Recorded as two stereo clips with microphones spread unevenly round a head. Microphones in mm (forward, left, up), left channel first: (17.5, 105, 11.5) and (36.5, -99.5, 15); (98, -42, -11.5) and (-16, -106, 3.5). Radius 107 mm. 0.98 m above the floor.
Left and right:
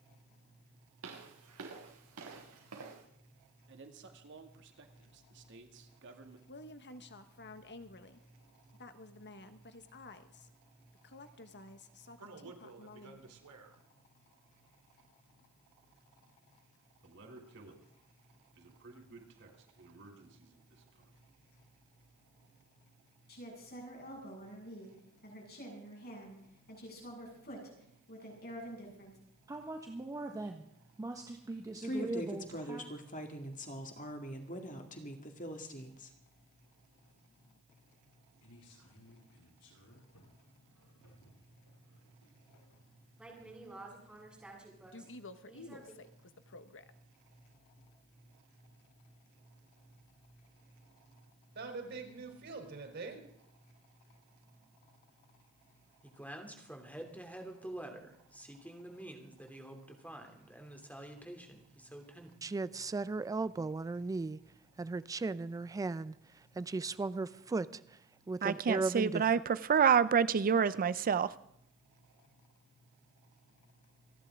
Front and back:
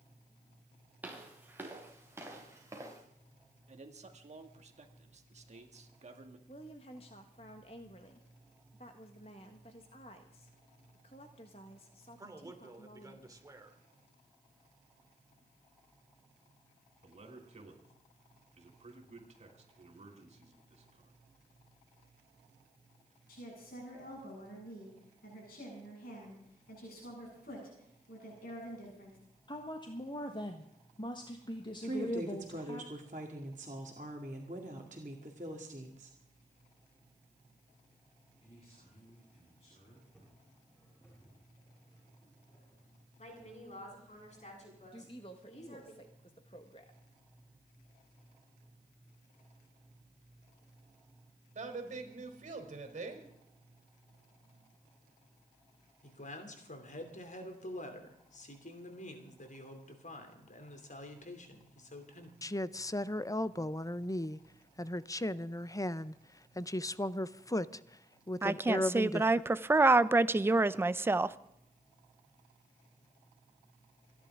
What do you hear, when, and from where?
1.0 s footsteps: 75° right, 4 m; by 3.0 s 85° right, 4.5 m
3.7 s a man speaking: 120° right, 2 m
6.5 s a woman speaking: 75° left, 1.4 m
12.2 s a man speaking: 90° right, 3.5 m
17.0 s a man speaking: 120° right, 5 m
23.3 s a woman speaking: 55° left, 7.5 m
29.5 s a woman speaking: 15° right, 1.4 m
31.8 s a woman speaking: 150° left, 2 m
38.4 s a man speaking: 95° left, 9.5 m
40.1 s footsteps: 110° left, 7.5 m; by 44.2 s 105° left, 12 m
43.2 s a woman speaking: straight ahead, 7.5 m
44.9 s a woman speaking: 85° left, 1.1 m
51.5 s a woman speaking: 130° right, 4 m
56.0 s a man speaking: 10° left, 3 m
62.4 s a woman speaking: 15° right, 0.6 m
68.4 s a woman speaking: 80° right, 0.7 m